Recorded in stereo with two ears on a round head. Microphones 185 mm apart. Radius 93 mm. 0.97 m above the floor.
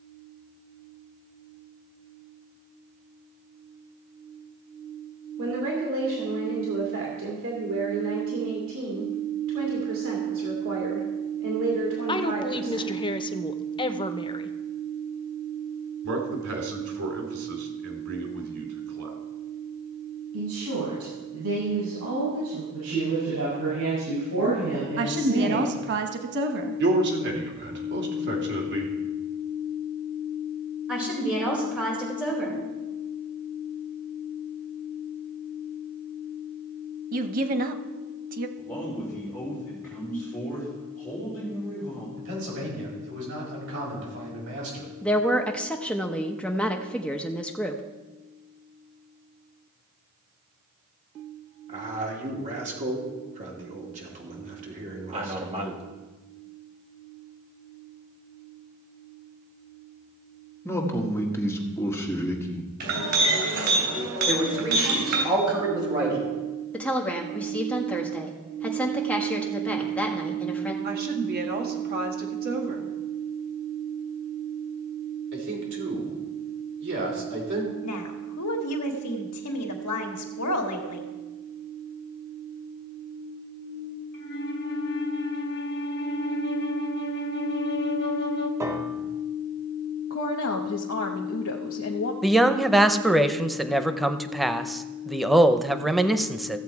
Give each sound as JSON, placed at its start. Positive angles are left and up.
{"t": 5.4, "sound": "a woman speaking", "side_deg": -65, "distance_m": 2.5}
{"t": 12.1, "sound": "a woman speaking", "side_deg": 20, "distance_m": 0.6}
{"t": 16.0, "sound": "a man speaking", "side_deg": -75, "distance_m": 3.0}
{"t": 20.3, "sound": "a woman speaking", "side_deg": -80, "distance_m": 6.0}
{"t": 22.7, "sound": "a woman speaking", "side_deg": -80, "distance_m": 6.5}
{"t": 25.0, "sound": "a woman speaking", "side_deg": -55, "distance_m": 1.0}
{"t": 26.8, "sound": "a man speaking", "side_deg": -50, "distance_m": 2.5}
{"t": 30.9, "sound": "a woman speaking", "side_deg": -5, "distance_m": 3.5}
{"t": 37.1, "sound": "a woman speaking", "side_deg": -40, "distance_m": 0.9}
{"t": 38.6, "sound": "a man speaking", "side_deg": 10, "distance_m": 3.5}
{"t": 42.2, "sound": "a man speaking", "side_deg": -60, "distance_m": 5.5}
{"t": 45.0, "sound": "a woman speaking", "side_deg": 5, "distance_m": 0.7}
{"t": 51.7, "sound": "a man speaking", "side_deg": -35, "distance_m": 2.5}
{"t": 55.1, "sound": "a man speaking", "side_deg": -30, "distance_m": 1.8}
{"t": 60.6, "sound": "a man speaking", "side_deg": 10, "distance_m": 1.7}
{"t": 62.8, "sound": "a clink", "side_deg": -90, "distance_m": 3.0}
{"t": 64.3, "sound": "a man speaking", "side_deg": -20, "distance_m": 5.0}
{"t": 66.7, "sound": "a woman speaking", "side_deg": 5, "distance_m": 1.6}
{"t": 70.8, "sound": "a woman speaking", "side_deg": -45, "distance_m": 1.9}
{"t": 75.3, "sound": "a man speaking", "side_deg": -55, "distance_m": 3.5}
{"t": 77.8, "sound": "a woman speaking", "side_deg": 75, "distance_m": 1.6}
{"t": 84.1, "sound": "a flute", "side_deg": 45, "distance_m": 1.2}
{"t": 88.6, "sound": "a piano", "side_deg": -15, "distance_m": 0.7}
{"t": 90.1, "sound": "a woman speaking", "side_deg": 65, "distance_m": 0.9}
{"t": 92.2, "sound": "a man speaking", "side_deg": 0, "distance_m": 0.6}